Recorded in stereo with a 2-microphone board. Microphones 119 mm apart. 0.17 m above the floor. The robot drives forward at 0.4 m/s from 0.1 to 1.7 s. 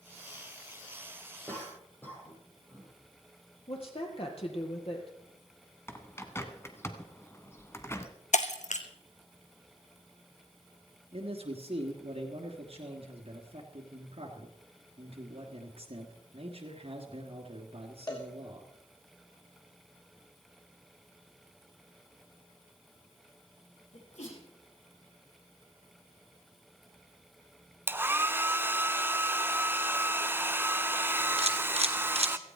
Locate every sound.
1.5 s a cough: 15° left (ahead or behind), 7 m
3.7 s a woman speaking: 55° left (ahead or behind), 3.5 m
5.9 s a bird: 20° left (ahead or behind), 1.4 m
8.3 s breaking glass: 85° left, 1.1 m
11.1 s a man speaking: 55° right (ahead or behind), 3 m
18.1 s a cowbell: 30° left (ahead or behind), 3.5 m
23.9 s a sneeze: 75° left (ahead or behind), 7 m
27.9 s a hair dryer: 20° right (ahead or behind), 0.5 m
31.4 s a camera shutter: 60° right (ahead or behind), 1.6 m